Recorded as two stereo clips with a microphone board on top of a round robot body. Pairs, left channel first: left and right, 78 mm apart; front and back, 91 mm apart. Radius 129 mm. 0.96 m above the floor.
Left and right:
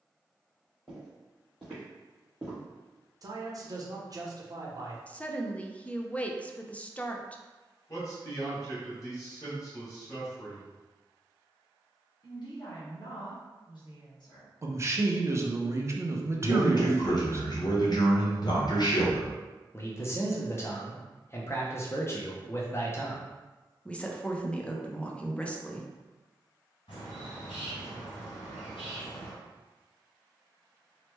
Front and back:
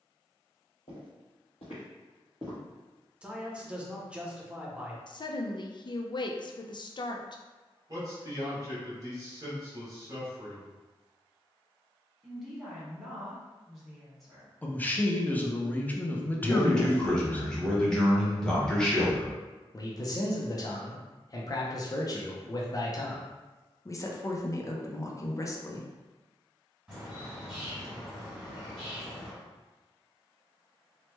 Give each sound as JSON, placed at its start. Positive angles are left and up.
{"t": 0.9, "sound": "footsteps", "azimuth_deg": 5, "distance_m": 1.3}
{"t": 3.2, "sound": "a man speaking", "azimuth_deg": -105, "distance_m": 0.9}
{"t": 5.1, "sound": "a woman speaking", "azimuth_deg": 20, "distance_m": 0.5}
{"t": 7.9, "sound": "a man speaking", "azimuth_deg": 130, "distance_m": 1.6}
{"t": 12.2, "sound": "a woman speaking", "azimuth_deg": 90, "distance_m": 1.6}
{"t": 14.6, "sound": "a man speaking", "azimuth_deg": -60, "distance_m": 0.7}
{"t": 16.4, "sound": "a man speaking", "azimuth_deg": 85, "distance_m": 1.1}
{"t": 19.7, "sound": "a man speaking", "azimuth_deg": 40, "distance_m": 0.6}
{"t": 23.9, "sound": "a woman speaking", "azimuth_deg": 25, "distance_m": 0.7}
{"t": 26.9, "sound": "a bird", "azimuth_deg": 95, "distance_m": 1.8}